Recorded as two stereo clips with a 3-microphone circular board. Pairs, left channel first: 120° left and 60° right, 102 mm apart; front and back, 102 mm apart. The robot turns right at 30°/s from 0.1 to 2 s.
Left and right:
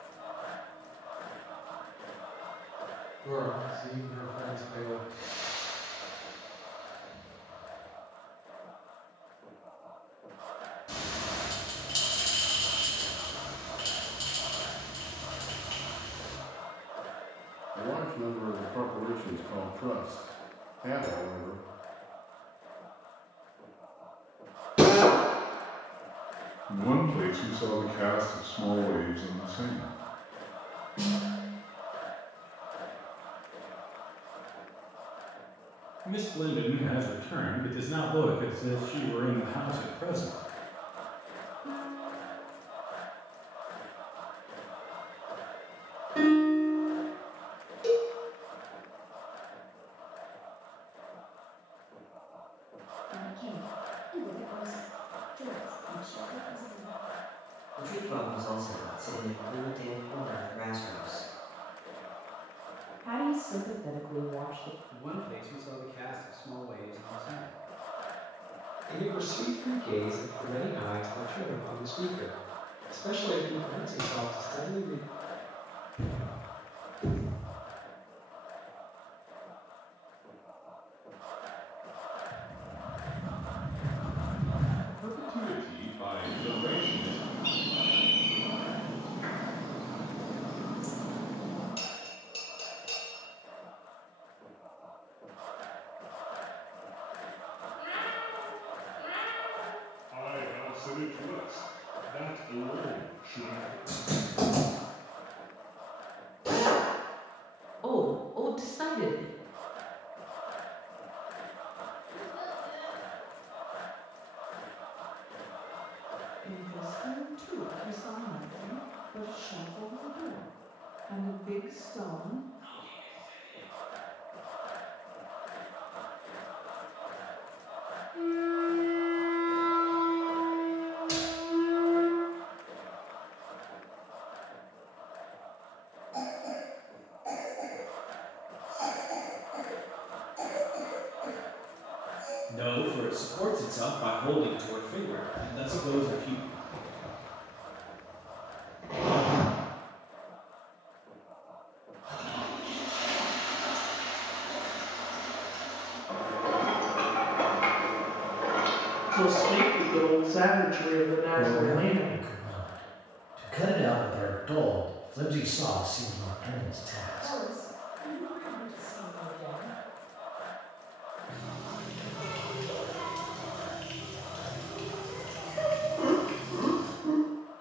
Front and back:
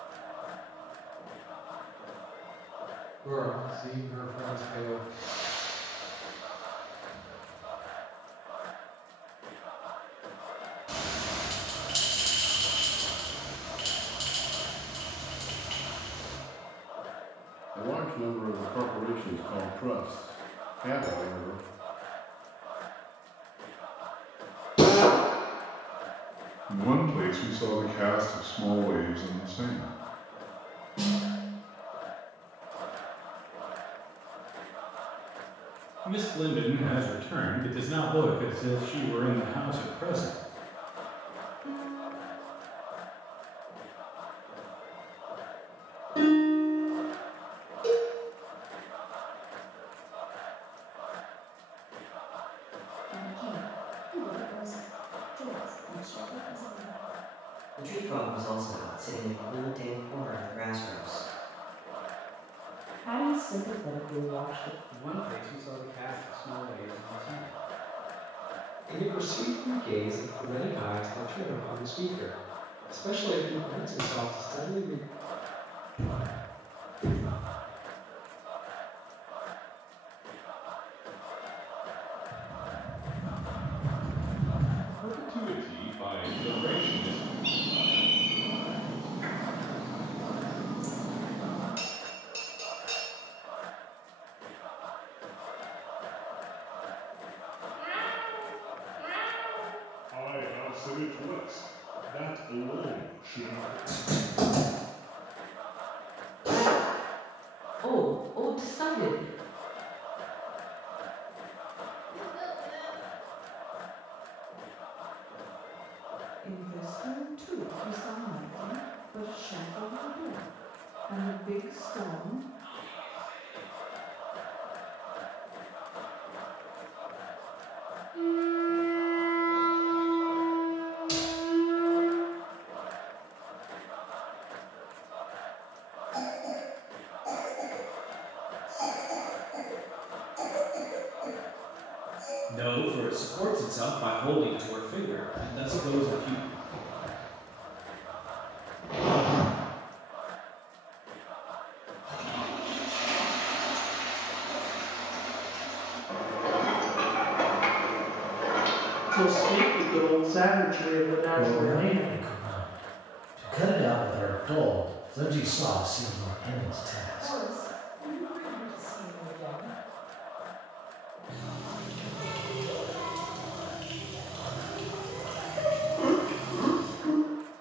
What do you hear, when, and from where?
3.2 s a man speaking: 155° left, 1.3 m
5.1 s breathing: 55° left, 0.8 m
10.9 s a bell: 90° left, 1.1 m
17.8 s a man speaking: 65° right, 0.5 m
21.0 s a clink: 50° right, 1.1 m
24.8 s a drill: 15° left, 0.6 m
26.7 s a man speaking: 110° left, 0.5 m
31.0 s a snare drum: 100° right, 1.1 m
36.0 s a man speaking: 105° left, 0.6 m
41.6 s a guitar: 105° right, 1.2 m
46.1 s a guitar: 150° right, 1.7 m
47.8 s a cowbell: 15° left, 0.7 m
53.1 s a woman speaking: 50° right, 0.6 m
57.8 s a man speaking: 105° left, 0.9 m
63.0 s a woman speaking: 50° right, 0.6 m
64.9 s a man speaking: 155° right, 0.8 m
68.9 s a man speaking: 150° left, 1.3 m
74.0 s a pop: 115° right, 0.8 m
76.0 s a thud: 55° left, 0.8 m
82.3 s a rattle: 150° right, 0.7 m
84.9 s a man speaking: 65° left, 1.3 m
86.2 s a bird: 150° left, 0.7 m
91.8 s a bell: 115° left, 0.6 m
97.8 s a cat meowing: 110° left, 0.6 m
100.1 s a man speaking: 170° right, 1.1 m
103.9 s writing: 175° left, 1.7 m
106.5 s a drill: 150° right, 1.6 m
107.8 s a woman speaking: 30° left, 0.7 m
112.1 s a child speaking: 95° left, 0.7 m
116.4 s a woman speaking: 135° right, 0.8 m
122.6 s whispering: 45° right, 0.9 m
128.1 s a flute: 160° right, 2.0 m
131.1 s a splash: 10° right, 0.6 m
136.1 s a cough: 125° right, 1.2 m
142.5 s a man speaking: 155° left, 0.7 m
145.3 s a zipper: 5° right, 0.8 m
152.1 s a toilet flushing: 150° left, 1.6 m
156.1 s dishes clattering: 60° left, 0.5 m
159.1 s a woman speaking: 120° right, 1.6 m
161.4 s a man speaking: 170° right, 1.0 m
167.2 s a woman speaking: 140° right, 1.7 m
171.3 s a running tap: 160° right, 0.5 m
176.0 s laughter: 65° right, 0.8 m